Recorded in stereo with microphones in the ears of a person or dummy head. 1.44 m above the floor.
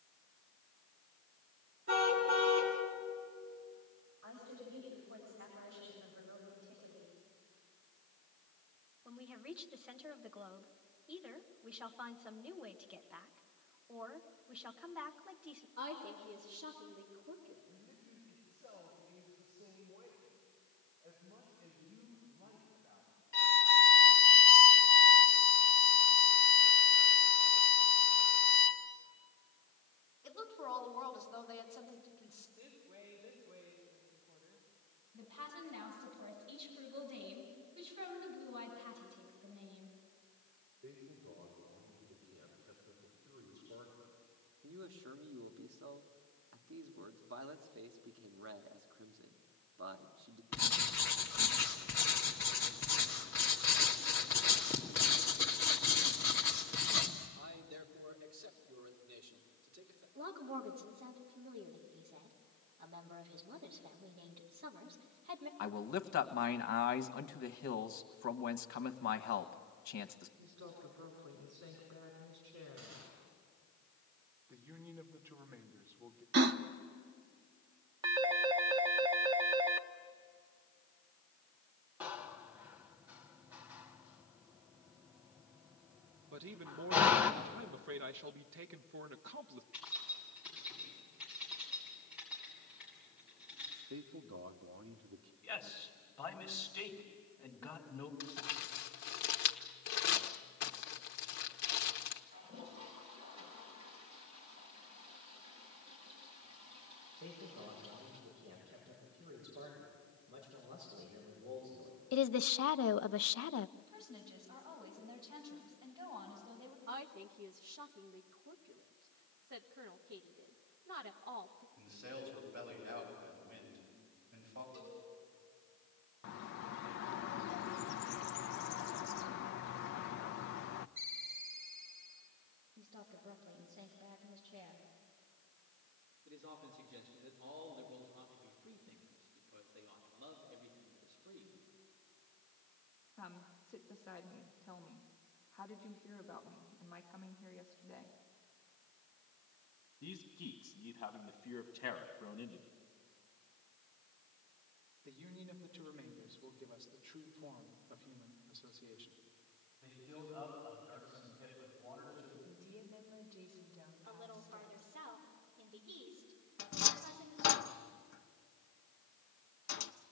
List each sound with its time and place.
1.9 s a car horn: 45° right (ahead or behind), 5.5 m
4.2 s a woman speaking: 80° right, 7.5 m
9.1 s a woman speaking: 5° right (ahead or behind), 1.6 m
15.8 s a woman speaking: 65° right (ahead or behind), 3.5 m
17.7 s a man speaking: 40° right (ahead or behind), 6.5 m
23.3 s a violin: 15° left (ahead or behind), 1.0 m
30.2 s a woman speaking: 20° left (ahead or behind), 3.5 m
32.6 s a woman speaking: 20° right (ahead or behind), 4.5 m
35.1 s a woman speaking: 35° right (ahead or behind), 8.5 m
40.8 s a man speaking: 65° right (ahead or behind), 6 m
44.6 s a man speaking: 80° right, 1.4 m
50.5 s writing: 15° left (ahead or behind), 1.9 m
57.4 s a man speaking: 75° right (ahead or behind), 3.5 m
60.1 s a woman speaking: 50° right (ahead or behind), 3 m
65.6 s a man speaking: 60° left (ahead or behind), 1.4 m
70.4 s a woman speaking: 90° right, 4.5 m
72.8 s tearing paper: 85° right, 5.5 m
74.5 s a man speaking: 15° right (ahead or behind), 1.8 m
76.3 s a gasp: 70° right (ahead or behind), 1.0 m
78.0 s a phone ringing: 30° right (ahead or behind), 0.7 m
82.0 s a door slam: 10° right (ahead or behind), 1.2 m
86.3 s a man speaking: 60° right (ahead or behind), 0.5 m
89.7 s keys jangling: 5° right (ahead or behind), 7.5 m
93.9 s a man speaking: 80° right, 1.1 m
95.4 s a man speaking: 15° left (ahead or behind), 4 m
98.2 s crumpling: 55° left (ahead or behind), 1.2 m
102.3 s a toilet flushing: 35° right (ahead or behind), 7 m
107.2 s a man speaking: 35° right (ahead or behind), 6.5 m
112.1 s a woman speaking: 75° left (ahead or behind), 0.6 m
113.8 s a woman speaking: 25° right (ahead or behind), 7.5 m
116.9 s a woman speaking: 50° right (ahead or behind), 1.4 m
121.8 s a man speaking: 60° right (ahead or behind), 9.5 m
124.7 s a cowbell: 75° right (ahead or behind), 8.5 m
126.2 s a bird: 50° left (ahead or behind), 0.5 m
131.0 s a ringtone: 65° right (ahead or behind), 4 m
132.8 s a woman speaking: 40° right (ahead or behind), 2.5 m
136.2 s a man speaking: 60° right (ahead or behind), 4 m
143.2 s a woman speaking: 15° left (ahead or behind), 1.4 m
150.0 s a man speaking: 45° left (ahead or behind), 1.8 m
155.0 s a man speaking: 45° right (ahead or behind), 3 m
159.8 s a man speaking: 10° right (ahead or behind), 8.5 m
162.4 s a woman speaking: 15° right (ahead or behind), 4 m
164.1 s a woman speaking: 50° right (ahead or behind), 4 m
166.6 s a cupboard door: 50° left (ahead or behind), 1.0 m